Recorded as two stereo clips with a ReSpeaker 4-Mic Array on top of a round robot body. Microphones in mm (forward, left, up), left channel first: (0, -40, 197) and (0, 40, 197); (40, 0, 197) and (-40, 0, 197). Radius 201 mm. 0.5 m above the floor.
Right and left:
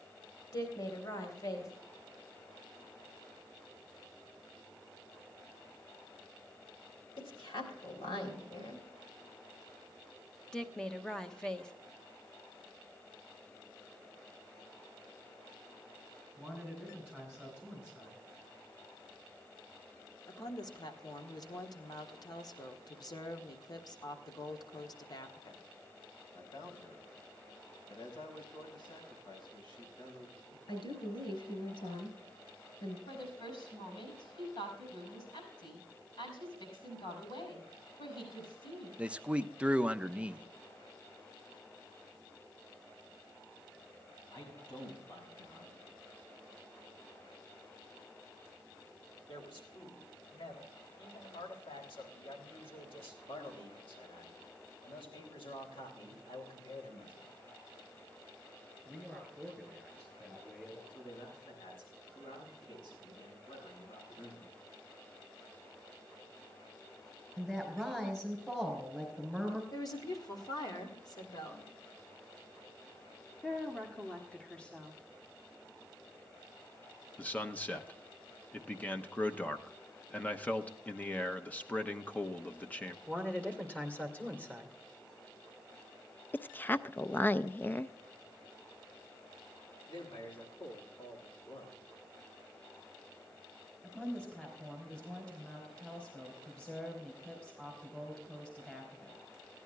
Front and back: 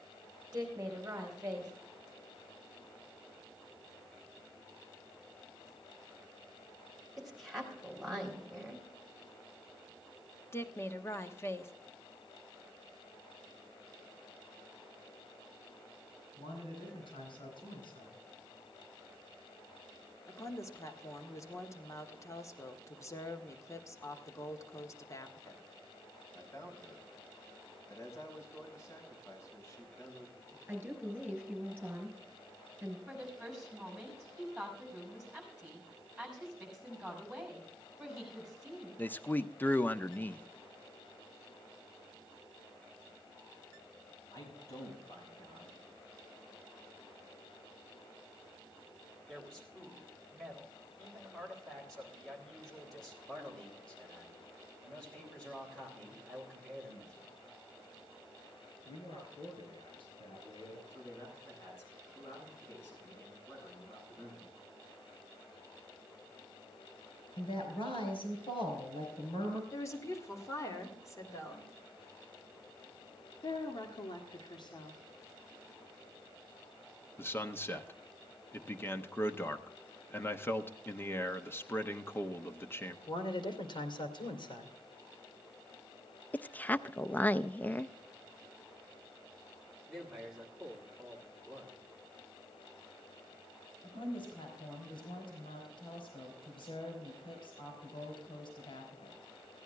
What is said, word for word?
Dick made a wry face. It's capital lying here. Dick made a wry face. Wanted it in time saw two inside. Upon this platform, he was going to mount a telescope to observe an eclipse off the Gold Coast of Africa. I found her, and as I was going to sacrifice her, she bellowed. I do believe he went on. And for the first moment, he thought the room was empty, and his vixen got away, for he could see. They squeaked through underneath. I don't buy God. There was food, metal, even artifacts of the unusual disc. Bartleby, said I. When those papers are all copied, I will compare them with you. We are organized that way to elect the heads throughout the history and learn about the room. That rise and fall like the murmur. There was a beautiful fire, said Belle. Sarah recollected herself. The sun set. It began to grow dark, and I felt in the air the spreading cold of the chamber. One at a different time saw two inside. It's capital lying here. Vampires are cold, all blood. Upon this platform, he was going to mount a telescope to observe an eclipse off the Gold Coast of Africa.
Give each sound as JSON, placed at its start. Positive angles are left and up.
{"t": 0.5, "sound": "a woman speaking", "azimuth_deg": -115, "distance_m": 2.0}
{"t": 7.2, "sound": "a woman speaking", "azimuth_deg": -90, "distance_m": 4.0}
{"t": 10.5, "sound": "a woman speaking", "azimuth_deg": -15, "distance_m": 1.2}
{"t": 16.4, "sound": "a man speaking", "azimuth_deg": -20, "distance_m": 9.0}
{"t": 20.3, "sound": "a woman speaking", "azimuth_deg": -55, "distance_m": 1.6}
{"t": 26.3, "sound": "a man speaking", "azimuth_deg": -60, "distance_m": 4.5}
{"t": 30.7, "sound": "a woman speaking", "azimuth_deg": -110, "distance_m": 4.5}
{"t": 33.1, "sound": "a woman speaking", "azimuth_deg": -100, "distance_m": 6.5}
{"t": 39.0, "sound": "a man speaking", "azimuth_deg": 35, "distance_m": 0.8}
{"t": 44.3, "sound": "a man speaking", "azimuth_deg": -50, "distance_m": 3.5}
{"t": 49.3, "sound": "a man speaking", "azimuth_deg": -85, "distance_m": 3.5}
{"t": 53.3, "sound": "a man speaking", "azimuth_deg": -80, "distance_m": 3.5}
{"t": 58.9, "sound": "a man speaking", "azimuth_deg": -10, "distance_m": 9.0}
{"t": 60.9, "sound": "a man speaking", "azimuth_deg": -65, "distance_m": 8.0}
{"t": 67.4, "sound": "a woman speaking", "azimuth_deg": -5, "distance_m": 4.0}
{"t": 69.7, "sound": "a woman speaking", "azimuth_deg": -55, "distance_m": 3.0}
{"t": 73.4, "sound": "a woman speaking", "azimuth_deg": -15, "distance_m": 1.7}
{"t": 77.2, "sound": "a man speaking", "azimuth_deg": -35, "distance_m": 1.2}
{"t": 83.1, "sound": "a man speaking", "azimuth_deg": -15, "distance_m": 2.5}
{"t": 86.3, "sound": "a woman speaking", "azimuth_deg": -50, "distance_m": 0.7}
{"t": 89.9, "sound": "a man speaking", "azimuth_deg": -95, "distance_m": 2.0}
{"t": 93.8, "sound": "a woman speaking", "azimuth_deg": -10, "distance_m": 3.5}